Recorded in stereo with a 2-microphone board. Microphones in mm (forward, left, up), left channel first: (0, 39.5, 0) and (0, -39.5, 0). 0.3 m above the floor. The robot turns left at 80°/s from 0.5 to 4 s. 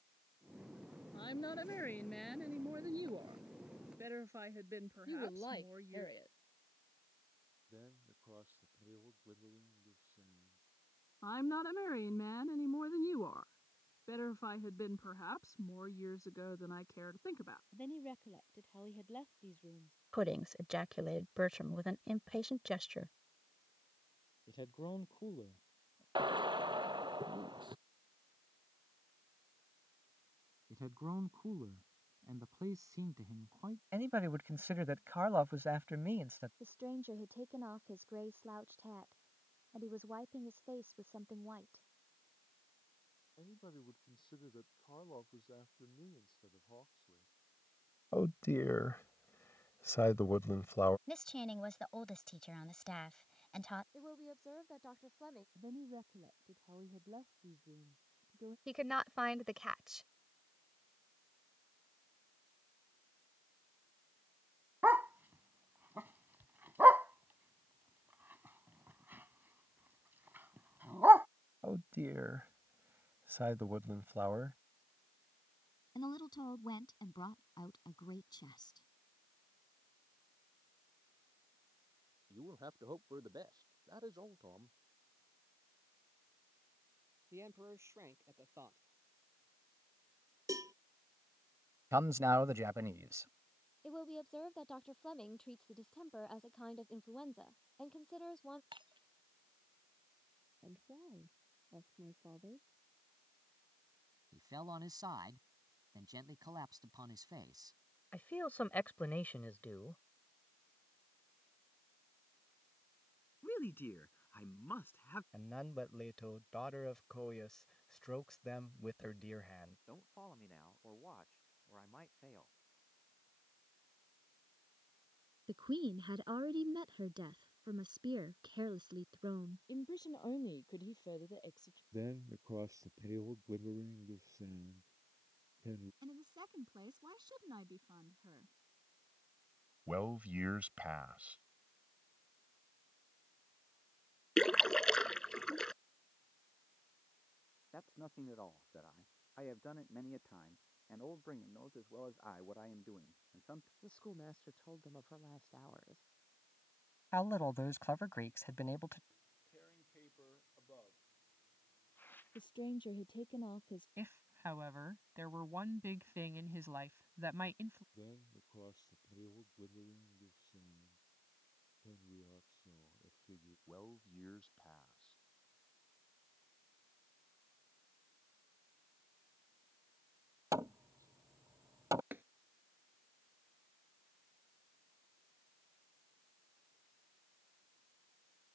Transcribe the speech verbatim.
I'm not a marrying man any more than you are. Better if I had been perhaps you were like more years. Harriet. Then, across the pale, glittering blue sand. I'm not a marrying man any more than you are. Better if I had been perhaps more years ago than I care to think about. Then he recollected how he had left these rooms. Puddings, ejaculated Bertram with an impatient gesture. It had grown cooler. It had grown cooler, and the place seemed to him quite... Anybody would consider that Karloff was after me instead... The stranger had taken off his grey slouched hat, and he was wiping his face with something white. Anybody would consider that Karloff was after me instead of Hawksley. Oh dear, sighed the woodland flower. Miss Channing was the oldest teacher on the staff, and taught... It will be observed that Doctor Fleming... Then he recollected how he had left these rooms. Go... He could not find the catch. Oh dear, sighed the woodland flower. And the little toad went and brought out a great chest. You will have to hope for the best. That is all, Tom. The Emperor shrank at the thought. Comes now the Japanese. It will be observed that Doctor Fleming treats the distemper as a kind of influenza, and considers one... And why? Asked my father. He fell on his side, then gently collapsed upon his face. I feel some explanation is due. Really, dear, I must have... And none but Leto, daughter of Coeus, strokes them with her dear hand. Don't follow me now, or watch, or I might fail. The queen had already met her death from a spear carelessly thrown. In Britain only could he further the execution. Then, across the pale, glittering blue sand, Henry... And in the second place, why shouldn't I be fond of her? Twelve years pass. That's nothing at all, said I. I have done it many a time, and old Brigham knows as well as I what I am doing, and some... The schoolmaster told them of her last hours. How little those clever Greeks had been able to... Tearing paper above. The stranger had taken off his... If, however, there were one big thing in his life that might influence... Then, across the pale, glittering blue sand, Henriot saw a figure. Twelve years passed.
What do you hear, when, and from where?
1.1 s a woman speaking: 90° left; by 6.1 s 140° right
5.1 s a woman speaking: 60° left (ahead or behind)
7.7 s a man speaking: 25° right (ahead or behind)
11.2 s a woman speaking: 45° left (ahead or behind)
17.7 s a woman speaking: 20° left (ahead or behind)
20.1 s a woman speaking: 5° right (ahead or behind)
24.5 s a man speaking: 75° left (ahead or behind)
26.1 s a drill: 75° right (ahead or behind)
30.7 s a man speaking: 50° right (ahead or behind)
33.9 s a man speaking: 30° right (ahead or behind)
36.6 s a woman speaking: 25° right (ahead or behind)
43.4 s a man speaking: 85° left
48.1 s a man speaking: 30° left (ahead or behind)
51.1 s a woman speaking: 10° left (ahead or behind)
53.9 s a woman speaking: 5° left (ahead or behind)
55.5 s a woman speaking: 85° right
58.7 s a woman speaking: 5° right (ahead or behind)
64.8 s a dog barking: 25° right (ahead or behind)
71.6 s a man speaking: 30° right (ahead or behind)
76.0 s a woman speaking: 65° left (ahead or behind)
82.3 s a man speaking: 55° right (ahead or behind)
87.3 s a man speaking: 35° right (ahead or behind)
90.5 s a cowbell: 45° right (ahead or behind)
91.9 s a man speaking: 40° right (ahead or behind)
93.8 s a woman speaking: 10° left (ahead or behind)
98.7 s breaking glass: 85° right
100.6 s a woman speaking: 25° right (ahead or behind)
104.3 s a man speaking: 55° right (ahead or behind)
108.1 s a man speaking: 20° left (ahead or behind)
113.4 s a man speaking: 25° left (ahead or behind)
115.3 s a man speaking: 5° left (ahead or behind)
119.9 s a man speaking: 5° left (ahead or behind)
125.5 s a woman speaking: 70° right (ahead or behind)
129.7 s a woman speaking: 55° left (ahead or behind)
131.9 s a man speaking: 45° right (ahead or behind)
136.0 s a woman speaking: 70° right (ahead or behind)
139.9 s a man speaking: 20° right (ahead or behind)
144.4 s a splash: 10° left (ahead or behind)
147.7 s a man speaking: 20° left (ahead or behind)
153.8 s a woman speaking: 15° left (ahead or behind)
157.1 s a man speaking: 30° left (ahead or behind)
159.1 s tearing paper: 25° left (ahead or behind)
162.3 s a woman speaking: 80° left
164.0 s a woman speaking: 30° right (ahead or behind)
167.9 s a man speaking: 55° left (ahead or behind)
173.7 s a man speaking: 10° left (ahead or behind)
180.5 s hammering: 40° right (ahead or behind)
182.1 s tapping: 25° right (ahead or behind)